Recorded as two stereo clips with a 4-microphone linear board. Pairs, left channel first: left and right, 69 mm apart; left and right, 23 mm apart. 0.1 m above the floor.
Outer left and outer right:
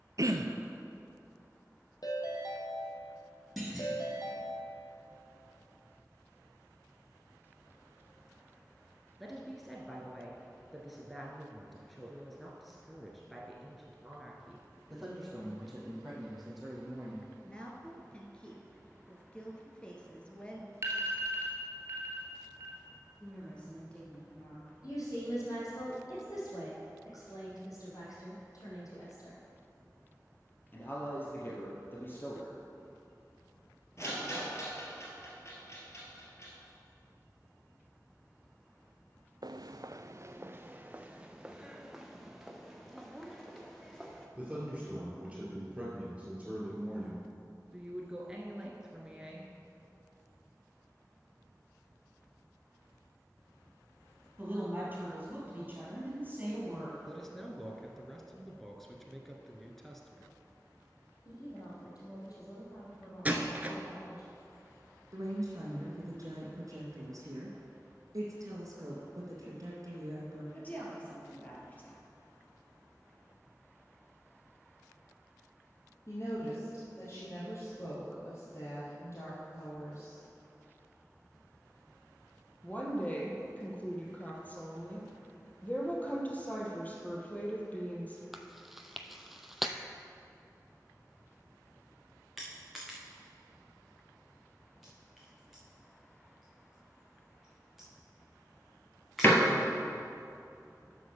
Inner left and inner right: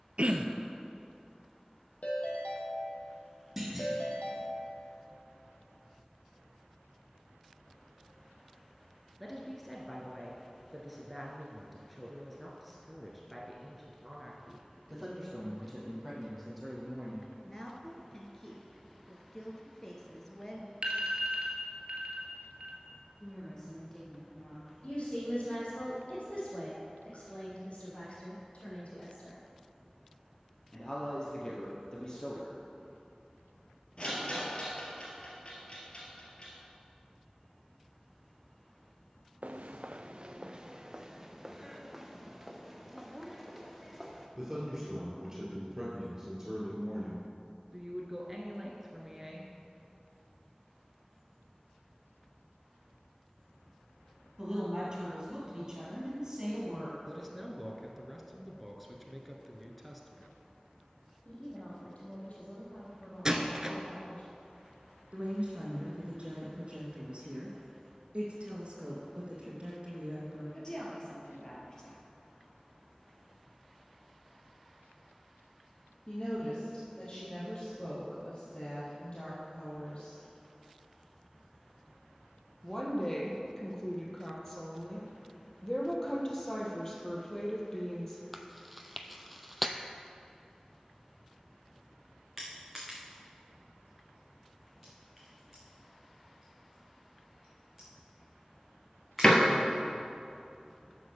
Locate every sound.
0.2 s throat clearing: 55° right (ahead or behind), 0.7 m
2.0 s a ringtone: 70° left (ahead or behind), 1.6 m
3.6 s a clunk: centre (ahead or behind), 2.5 m
9.2 s a woman speaking: centre (ahead or behind), 1.2 m
14.9 s a man speaking: centre (ahead or behind), 3 m
17.4 s a woman speaking: 15° left (ahead or behind), 1.6 m
20.8 s an alarm: 45° right (ahead or behind), 1.5 m
23.2 s a woman speaking: 15° left (ahead or behind), 2 m
24.8 s a woman speaking: 55° left (ahead or behind), 4 m
30.7 s a man speaking: 30° left (ahead or behind), 1.9 m
34.0 s a rattle: 45° left (ahead or behind), 2.5 m
39.4 s footsteps: 80° right, 0.6 m; by 44.3 s 5° left (ahead or behind), 2.5 m
44.4 s a man speaking: 15° right (ahead or behind), 2.5 m
47.7 s a woman speaking: 10° right (ahead or behind), 1.1 m
54.4 s a woman speaking: 20° right (ahead or behind), 2.5 m
57.0 s a man speaking: 5° left (ahead or behind), 1.2 m
61.2 s a woman speaking: 60° left (ahead or behind), 3.5 m
63.2 s a door slam: 25° right (ahead or behind), 0.9 m
65.1 s a woman speaking: 55° right (ahead or behind), 4 m
70.5 s a woman speaking: 25° left (ahead or behind), 2.5 m
76.1 s a woman speaking: 45° left (ahead or behind), 3 m
82.6 s a woman speaking: 20° left (ahead or behind), 2.5 m
88.3 s chewing: 5° right (ahead or behind), 0.6 m
92.4 s crushing: centre (ahead or behind), 2.5 m
99.2 s a door slam: 35° left (ahead or behind), 1.4 m